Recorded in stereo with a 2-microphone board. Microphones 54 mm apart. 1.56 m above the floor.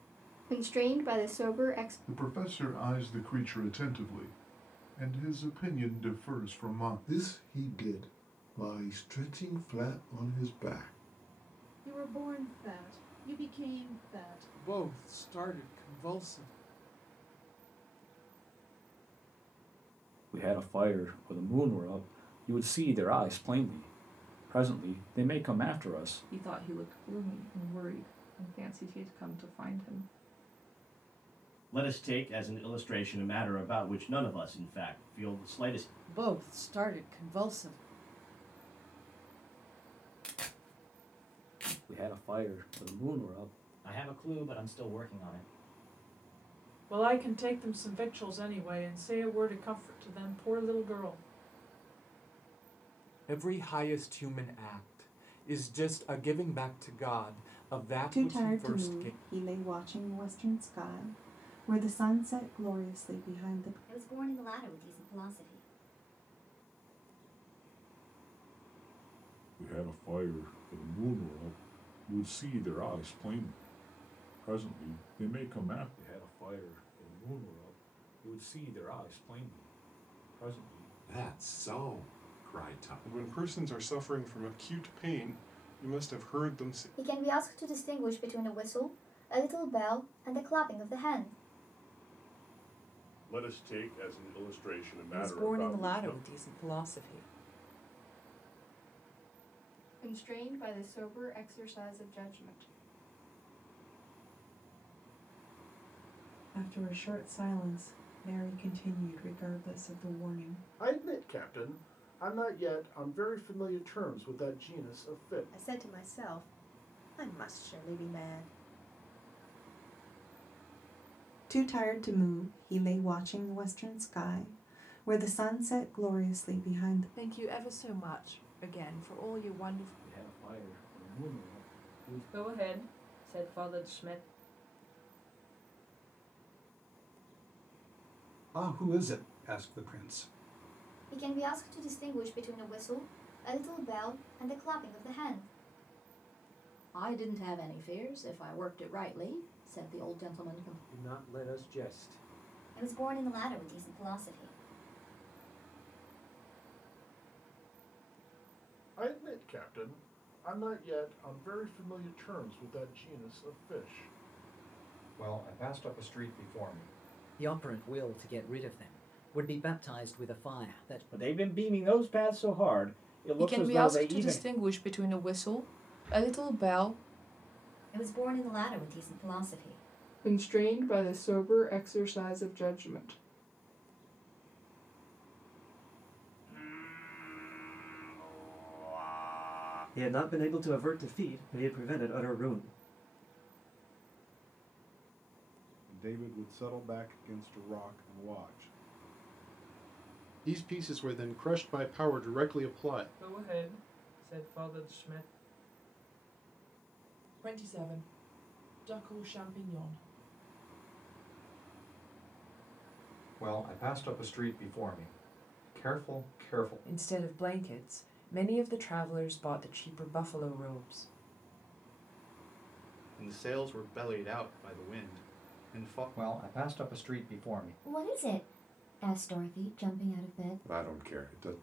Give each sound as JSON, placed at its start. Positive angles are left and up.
{"t": 0.5, "sound": "a woman speaking", "side_deg": -55, "distance_m": 0.6}
{"t": 2.1, "sound": "a man speaking", "side_deg": 30, "distance_m": 1.2}
{"t": 7.1, "sound": "a man speaking", "side_deg": 85, "distance_m": 1.2}
{"t": 11.8, "sound": "a woman speaking", "side_deg": -60, "distance_m": 1.2}
{"t": 14.6, "sound": "a woman speaking", "side_deg": 70, "distance_m": 0.6}
{"t": 20.3, "sound": "a man speaking", "side_deg": -70, "distance_m": 0.6}
{"t": 26.3, "sound": "a woman speaking", "side_deg": -50, "distance_m": 0.8}
{"t": 31.7, "sound": "a man speaking", "side_deg": 80, "distance_m": 2.0}
{"t": 36.1, "sound": "a woman speaking", "side_deg": -70, "distance_m": 0.6}
{"t": 40.2, "sound": "tearing paper", "side_deg": 20, "distance_m": 0.7}
{"t": 41.9, "sound": "a man speaking", "side_deg": -75, "distance_m": 0.6}
{"t": 43.8, "sound": "a man speaking", "side_deg": 80, "distance_m": 1.8}
{"t": 46.9, "sound": "a woman speaking", "side_deg": -40, "distance_m": 1.0}
{"t": 53.3, "sound": "a man speaking", "side_deg": 55, "distance_m": 0.6}
{"t": 58.1, "sound": "a woman speaking", "side_deg": -60, "distance_m": 0.8}
{"t": 63.9, "sound": "a woman speaking", "side_deg": 50, "distance_m": 2.0}
{"t": 69.6, "sound": "a man speaking", "side_deg": 5, "distance_m": 1.0}
{"t": 76.0, "sound": "a man speaking", "side_deg": 55, "distance_m": 1.5}
{"t": 81.1, "sound": "a man speaking", "side_deg": 60, "distance_m": 1.5}
{"t": 83.0, "sound": "a man speaking", "side_deg": 0, "distance_m": 0.8}
{"t": 87.0, "sound": "a woman speaking", "side_deg": 65, "distance_m": 1.7}
{"t": 93.3, "sound": "a man speaking", "side_deg": 65, "distance_m": 1.8}
{"t": 95.1, "sound": "a woman speaking", "side_deg": 50, "distance_m": 0.6}
{"t": 100.0, "sound": "a woman speaking", "side_deg": 55, "distance_m": 2.0}
{"t": 106.5, "sound": "a woman speaking", "side_deg": 55, "distance_m": 1.9}
{"t": 110.8, "sound": "a man speaking", "side_deg": 85, "distance_m": 0.9}
{"t": 115.5, "sound": "a woman speaking", "side_deg": 70, "distance_m": 0.7}
{"t": 121.5, "sound": "a woman speaking", "side_deg": 65, "distance_m": 0.8}
{"t": 127.2, "sound": "a woman speaking", "side_deg": 60, "distance_m": 0.5}
{"t": 130.0, "sound": "a man speaking", "side_deg": 70, "distance_m": 1.3}
{"t": 132.3, "sound": "a woman speaking", "side_deg": -65, "distance_m": 1.0}
{"t": 138.5, "sound": "a man speaking", "side_deg": -45, "distance_m": 0.7}
{"t": 141.1, "sound": "a woman speaking", "side_deg": 70, "distance_m": 1.4}
{"t": 146.9, "sound": "a woman speaking", "side_deg": 75, "distance_m": 1.3}
{"t": 150.9, "sound": "a man speaking", "side_deg": 85, "distance_m": 0.8}
{"t": 152.8, "sound": "a woman speaking", "side_deg": 85, "distance_m": 1.6}
{"t": 159.0, "sound": "a man speaking", "side_deg": 25, "distance_m": 1.0}
{"t": 165.2, "sound": "a man speaking", "side_deg": 85, "distance_m": 1.4}
{"t": 167.4, "sound": "a man speaking", "side_deg": 30, "distance_m": 0.5}
{"t": 171.1, "sound": "a man speaking", "side_deg": 45, "distance_m": 0.7}
{"t": 173.4, "sound": "a woman speaking", "side_deg": 0, "distance_m": 0.5}
{"t": 176.1, "sound": "breathing", "side_deg": -20, "distance_m": 0.7}
{"t": 177.9, "sound": "a woman speaking", "side_deg": 50, "distance_m": 1.5}
{"t": 180.2, "sound": "a woman speaking", "side_deg": 50, "distance_m": 0.6}
{"t": 186.5, "sound": "singing", "side_deg": 50, "distance_m": 2.0}
{"t": 189.9, "sound": "a man speaking", "side_deg": 60, "distance_m": 1.1}
{"t": 195.9, "sound": "a man speaking", "side_deg": -65, "distance_m": 0.6}
{"t": 200.4, "sound": "a man speaking", "side_deg": -15, "distance_m": 0.5}
{"t": 203.2, "sound": "a woman speaking", "side_deg": -55, "distance_m": 1.2}
{"t": 207.4, "sound": "a woman speaking", "side_deg": -50, "distance_m": 1.2}
{"t": 213.4, "sound": "a man speaking", "side_deg": 75, "distance_m": 1.2}
{"t": 216.8, "sound": "a woman speaking", "side_deg": 55, "distance_m": 0.7}
{"t": 223.2, "sound": "a man speaking", "side_deg": 10, "distance_m": 0.8}
{"t": 226.2, "sound": "a man speaking", "side_deg": -20, "distance_m": 0.6}
{"t": 227.8, "sound": "a woman speaking", "side_deg": 50, "distance_m": 0.7}
{"t": 230.6, "sound": "a man speaking", "side_deg": -55, "distance_m": 0.7}